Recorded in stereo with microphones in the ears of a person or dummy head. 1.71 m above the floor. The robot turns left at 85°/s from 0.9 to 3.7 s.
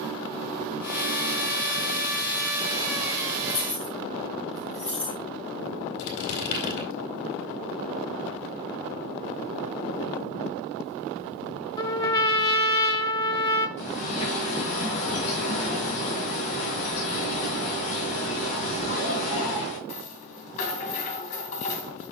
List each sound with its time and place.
3.5 s keys jangling: 15° left (ahead or behind), 5 m; by 5.2 s 5° right (ahead or behind), 5 m
6.0 s a squeak: 55° left (ahead or behind), 4 m
11.8 s a trumpet: 15° left (ahead or behind), 0.9 m
13.8 s a bird: 30° left (ahead or behind), 7 m
19.9 s a rattle: 35° left (ahead or behind), 2.5 m